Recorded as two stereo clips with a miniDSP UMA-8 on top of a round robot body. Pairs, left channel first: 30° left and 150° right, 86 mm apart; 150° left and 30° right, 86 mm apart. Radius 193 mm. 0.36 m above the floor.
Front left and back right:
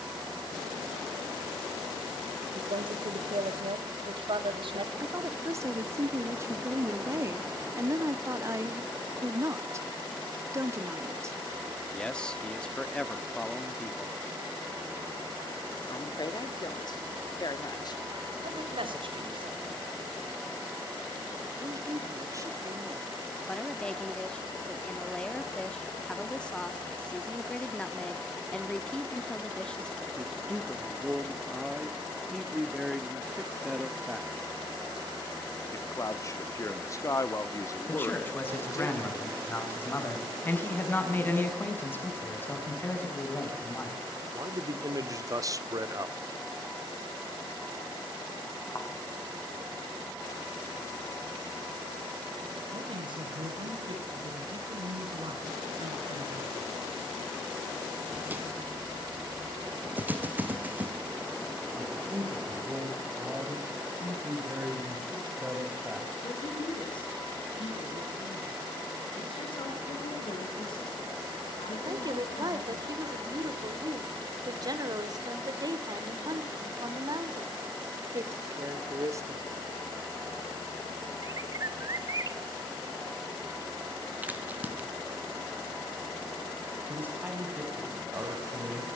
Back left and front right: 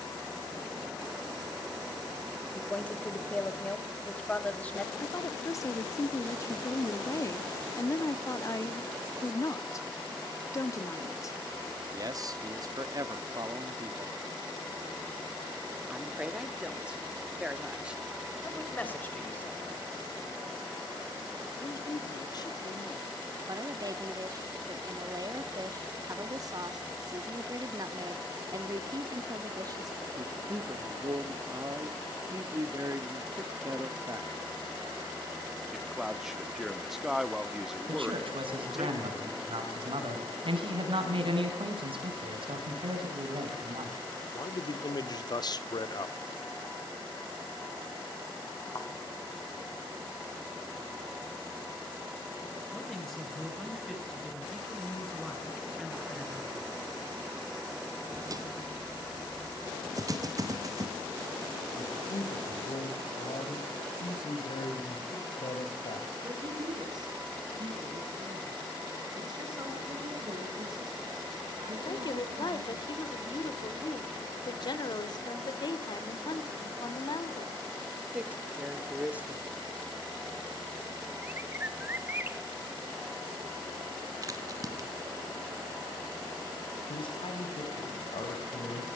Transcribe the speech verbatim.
Going to see the tail of it, his father the shepherd. I thought at first I would simply let you go your way, and then I thought I could not. Don't deny it. Yes, he is forever following people. I'm afraid I don't. Very much. What message do you have? These people look so familiar. Butter a baby dish, put in a layer of fish, cover with sauce, season with grated nutmeg, and reheat until the dish is cooked. A scoop of golden eyes, deeply buried in a thick bed of fat. If clouds should appear in the sky while he is at work... The church was his grandmother, not his mother, and he had not made any acquaintance with her until comparatively late in life. Why did the image thus spread out? Evidence of her unfaithful uncle in his life and after her marriage. A scoop of golden eyes, deeply buried in a thick bed of fat. But you do this. People look familiar. Place yourself in their village with sisters. I he replied that he was a beautiful youth who generally spent the daytime in hunting on the mountains. Fixed characteristic. He was scientific, artfully,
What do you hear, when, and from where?
2.5 s a woman speaking: 135° right, 2.5 m
5.0 s a woman speaking: 175° left, 1.4 m
11.9 s a man speaking: 45° right, 1.0 m
15.9 s a woman speaking: 45° left, 2 m
18.4 s a man speaking: 140° right, 4 m
21.6 s a woman speaking: 165° left, 1.9 m
23.5 s a woman speaking: 45° right, 1.2 m
30.2 s a man speaking: 65° right, 1.4 m
35.7 s a man speaking: 55° left, 1.6 m
37.9 s a man speaking: 35° right, 6 m
44.3 s a man speaking: 170° left, 1.9 m
48.8 s a thud: 90° left, 2.5 m
52.7 s a man speaking: 125° right, 8.5 m
58.1 s footsteps: 80° right, 1.1 m
61.8 s a man speaking: 135° left, 3 m
66.2 s a woman speaking: 10° left, 7 m
71.8 s a woman speaking: 175° left, 2.5 m
78.1 s a man speaking: 100° right, 2 m
81.2 s a bird: 95° right, 0.5 m
84.2 s a crack: 80° right, 2.5 m
86.9 s a man speaking: 140° left, 4 m